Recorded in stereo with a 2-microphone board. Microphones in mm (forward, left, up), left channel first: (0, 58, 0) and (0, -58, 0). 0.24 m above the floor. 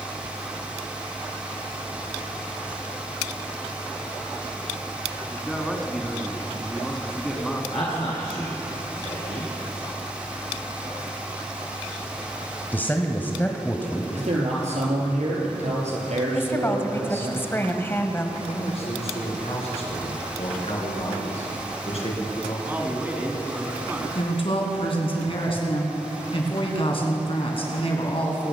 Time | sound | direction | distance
5.3 | a man speaking | 5° left (ahead or behind) | 2 m
7.7 | a man speaking | 50° left (ahead or behind) | 3.5 m
12.7 | a man speaking | 15° left (ahead or behind) | 1.1 m
14.1 | a man speaking | 75° right (ahead or behind) | 4 m
16.4 | a woman speaking | 20° left (ahead or behind) | 1.1 m
18.4 | a man speaking | 60° left (ahead or behind) | 4 m
22.7 | a man speaking | 15° right (ahead or behind) | 2 m
24.1 | a woman speaking | 55° left (ahead or behind) | 3 m